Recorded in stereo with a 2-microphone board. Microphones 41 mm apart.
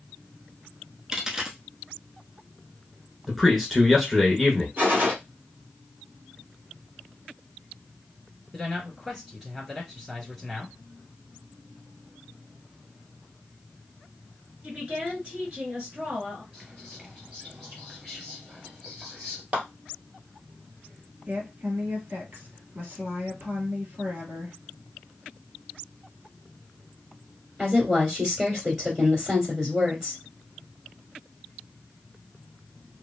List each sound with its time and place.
1.1 s a dropped coin: 15° right (ahead or behind), 0.7 m
3.3 s a man speaking: centre (ahead or behind), 1.1 m
4.8 s a gunshot: 45° right (ahead or behind), 1.5 m
8.5 s a man speaking: centre (ahead or behind), 2 m
14.6 s a woman speaking: 30° right (ahead or behind), 1.9 m
16.5 s whispering: 20° right (ahead or behind), 2 m
19.5 s a clap: 30° right (ahead or behind), 1.7 m
21.3 s a woman speaking: 50° right (ahead or behind), 1.7 m
27.6 s a woman speaking: 20° right (ahead or behind), 1.5 m